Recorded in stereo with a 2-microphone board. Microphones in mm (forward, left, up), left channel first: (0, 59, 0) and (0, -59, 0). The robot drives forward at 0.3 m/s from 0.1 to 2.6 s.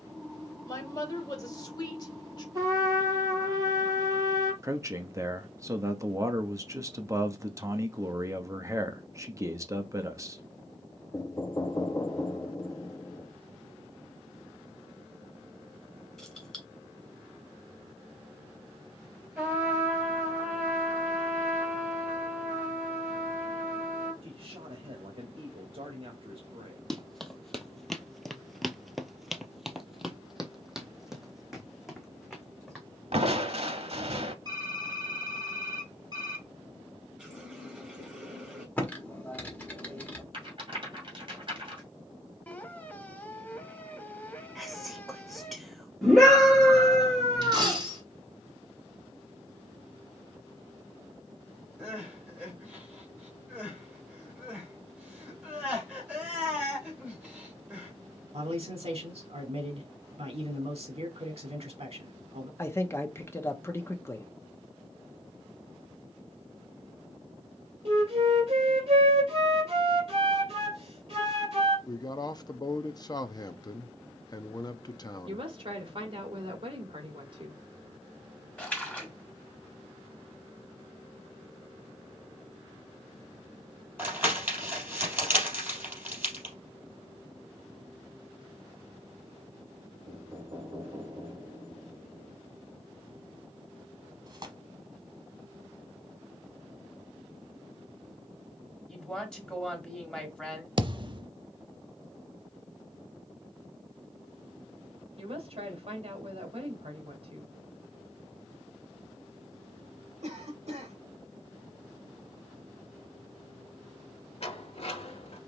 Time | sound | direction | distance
0.7 | a woman speaking | 30° left (ahead or behind) | 2 m
2.5 | a trumpet | 30° right (ahead or behind) | 3.5 m
4.6 | a man speaking | 25° right (ahead or behind) | 0.7 m
11.1 | knocking | 30° left (ahead or behind) | 0.8 m
16.2 | keys jangling | centre (ahead or behind) | 2.5 m
19.4 | a trumpet | 20° right (ahead or behind) | 3.5 m
24.2 | a man speaking | 50° right (ahead or behind) | 1.5 m
26.9 | running footsteps | 5° left (ahead or behind) | 1.2 m
33.1 | crushing | 60° right (ahead or behind) | 0.8 m
34.5 | typing on a keyboard | 40° right (ahead or behind) | 2.5 m
37.2 | a running tap | 10° right (ahead or behind) | 3 m
38.8 | typing on a keyboard | 15° left (ahead or behind) | 1.5 m
40.3 | a rattle | 45° right (ahead or behind) | 2.5 m
42.5 | a squeak | 15° left (ahead or behind) | 0.9 m
44.5 | whispering | centre (ahead or behind) | 1.1 m
46.0 | a scream | centre (ahead or behind) | 1.6 m
47.4 | a dropped coin | 40° right (ahead or behind) | 2.5 m
51.8 | crying | 10° right (ahead or behind) | 2.5 m
58.3 | a man speaking | 60° right (ahead or behind) | 2 m
62.6 | a man speaking | 20° left (ahead or behind) | 0.9 m
67.8 | a flute | 55° right (ahead or behind) | 2 m
71.9 | a man speaking | 35° left (ahead or behind) | 0.5 m
75.3 | a woman speaking | 50° right (ahead or behind) | 1.8 m
78.6 | a splash | 10° left (ahead or behind) | 1.6 m
84.0 | crumpling | 15° right (ahead or behind) | 3.5 m
90.1 | knocking | 40° right (ahead or behind) | 2.5 m
94.3 | tearing paper | 40° right (ahead or behind) | 1.1 m
98.9 | a woman speaking | 5° left (ahead or behind) | 1.8 m
100.8 | a thud | 45° right (ahead or behind) | 0.5 m
105.2 | a woman speaking | 55° right (ahead or behind) | 2 m
110.2 | a cough | 65° right (ahead or behind) | 1.5 m
114.4 | a sliding door | 60° left (ahead or behind) | 1.1 m